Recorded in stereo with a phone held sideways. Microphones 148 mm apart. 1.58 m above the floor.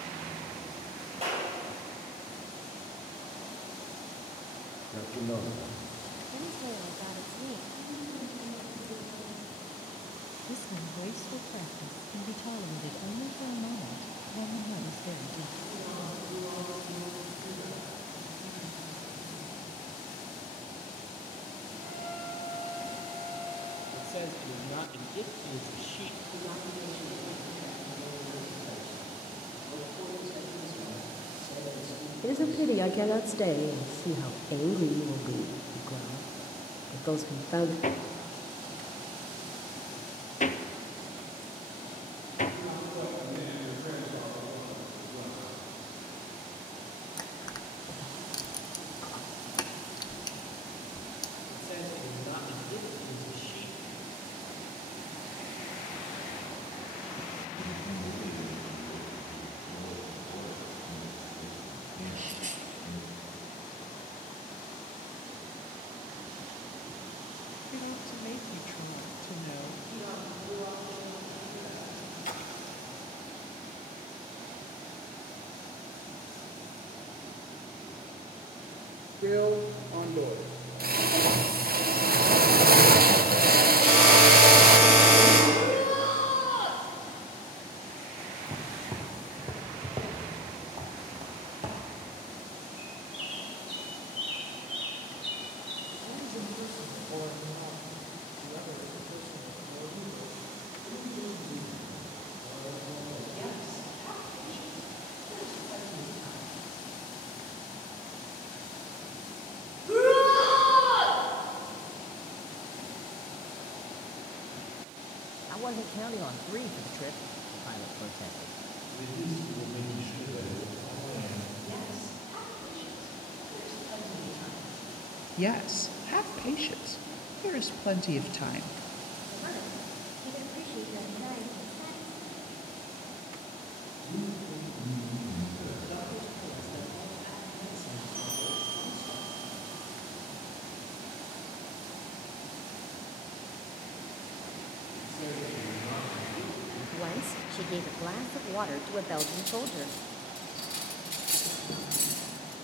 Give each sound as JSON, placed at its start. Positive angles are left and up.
{"t": 1.2, "sound": "a clap", "side_deg": -45, "distance_m": 7.0}
{"t": 4.9, "sound": "a man speaking", "side_deg": 15, "distance_m": 1.7}
{"t": 6.3, "sound": "a woman speaking", "side_deg": -40, "distance_m": 0.6}
{"t": 7.7, "sound": "a woman speaking", "side_deg": -50, "distance_m": 7.5}
{"t": 10.5, "sound": "a woman speaking", "side_deg": 45, "distance_m": 0.6}
{"t": 15.6, "sound": "a woman speaking", "side_deg": -80, "distance_m": 4.5}
{"t": 21.8, "sound": "a flute", "side_deg": -75, "distance_m": 7.0}
{"t": 23.9, "sound": "a man speaking", "side_deg": 45, "distance_m": 0.9}
{"t": 26.3, "sound": "a man speaking", "side_deg": -30, "distance_m": 4.5}
{"t": 32.2, "sound": "a woman speaking", "side_deg": 20, "distance_m": 0.8}
{"t": 37.8, "sound": "hammering", "side_deg": 55, "distance_m": 0.6}
{"t": 42.5, "sound": "a man speaking", "side_deg": -85, "distance_m": 3.5}
{"t": 47.2, "sound": "crushing", "side_deg": 25, "distance_m": 0.6}
{"t": 51.5, "sound": "a man speaking", "side_deg": 75, "distance_m": 3.0}
{"t": 57.6, "sound": "a man speaking", "side_deg": 65, "distance_m": 2.5}
{"t": 62.0, "sound": "a sneeze", "side_deg": -55, "distance_m": 1.0}
{"t": 67.7, "sound": "a woman speaking", "side_deg": 70, "distance_m": 0.8}
{"t": 69.9, "sound": "a woman speaking", "side_deg": -65, "distance_m": 5.0}
{"t": 72.2, "sound": "a splash", "side_deg": 60, "distance_m": 1.1}
{"t": 79.2, "sound": "a drill", "side_deg": -85, "distance_m": 0.6}
{"t": 83.8, "sound": "a drill", "side_deg": -45, "distance_m": 4.5}
{"t": 85.5, "sound": "a shout", "side_deg": 55, "distance_m": 2.5}
{"t": 88.5, "sound": "footsteps", "side_deg": -25, "distance_m": 2.0}
{"t": 92.8, "sound": "a bird", "side_deg": 45, "distance_m": 3.0}
{"t": 95.9, "sound": "a woman speaking", "side_deg": -80, "distance_m": 2.0}
{"t": 100.8, "sound": "a man speaking", "side_deg": -20, "distance_m": 5.5}
{"t": 103.3, "sound": "a woman speaking", "side_deg": 5, "distance_m": 6.5}
{"t": 109.9, "sound": "a shout", "side_deg": -5, "distance_m": 5.5}
{"t": 115.5, "sound": "a man speaking", "side_deg": 20, "distance_m": 0.5}
{"t": 118.9, "sound": "a man speaking", "side_deg": 45, "distance_m": 3.5}
{"t": 121.6, "sound": "a woman speaking", "side_deg": -30, "distance_m": 6.0}
{"t": 125.4, "sound": "a woman speaking", "side_deg": 70, "distance_m": 0.6}
{"t": 129.2, "sound": "a woman speaking", "side_deg": -60, "distance_m": 1.6}
{"t": 134.0, "sound": "a man speaking", "side_deg": -75, "distance_m": 6.0}
{"t": 135.8, "sound": "a woman speaking", "side_deg": 70, "distance_m": 3.5}
{"t": 138.2, "sound": "a bell", "side_deg": 30, "distance_m": 6.0}
{"t": 144.9, "sound": "a man speaking", "side_deg": 50, "distance_m": 3.5}
{"t": 146.9, "sound": "a woman speaking", "side_deg": 5, "distance_m": 0.6}
{"t": 149.2, "sound": "cutlery clinking", "side_deg": 70, "distance_m": 2.5}